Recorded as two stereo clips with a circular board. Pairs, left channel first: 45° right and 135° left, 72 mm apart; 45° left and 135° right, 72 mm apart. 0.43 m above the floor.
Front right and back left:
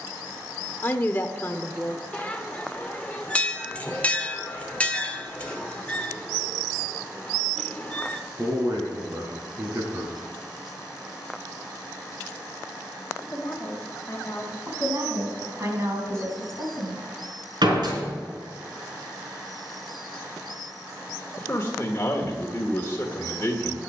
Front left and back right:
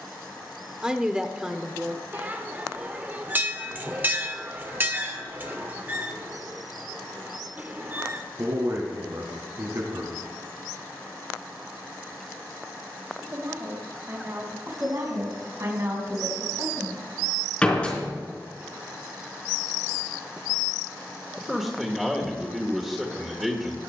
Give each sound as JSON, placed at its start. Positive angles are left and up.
{"t": 0.8, "sound": "a woman speaking", "azimuth_deg": -65, "distance_m": 0.8}
{"t": 2.1, "sound": "a bell", "azimuth_deg": -100, "distance_m": 1.0}
{"t": 8.4, "sound": "a man speaking", "azimuth_deg": -175, "distance_m": 3.5}
{"t": 13.2, "sound": "a woman speaking", "azimuth_deg": -95, "distance_m": 2.0}
{"t": 14.7, "sound": "a woman speaking", "azimuth_deg": -175, "distance_m": 4.0}
{"t": 17.6, "sound": "a door slam", "azimuth_deg": 120, "distance_m": 4.5}
{"t": 21.4, "sound": "a man speaking", "azimuth_deg": -50, "distance_m": 1.5}